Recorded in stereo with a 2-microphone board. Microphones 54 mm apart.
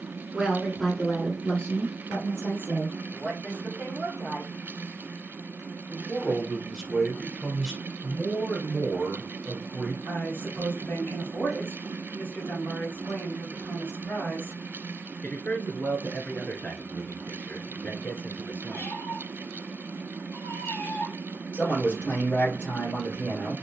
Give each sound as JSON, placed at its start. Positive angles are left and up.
{"t": 0.3, "sound": "a woman speaking", "side_deg": 0, "distance_m": 1.7}
{"t": 3.1, "sound": "a woman speaking", "side_deg": 35, "distance_m": 2.5}
{"t": 5.9, "sound": "a man speaking", "side_deg": 0, "distance_m": 2.5}
{"t": 10.1, "sound": "a woman speaking", "side_deg": 50, "distance_m": 2.0}
{"t": 15.2, "sound": "a man speaking", "side_deg": 30, "distance_m": 1.6}
{"t": 18.7, "sound": "a squeak", "side_deg": 60, "distance_m": 2.0}
{"t": 21.5, "sound": "a man speaking", "side_deg": 30, "distance_m": 2.5}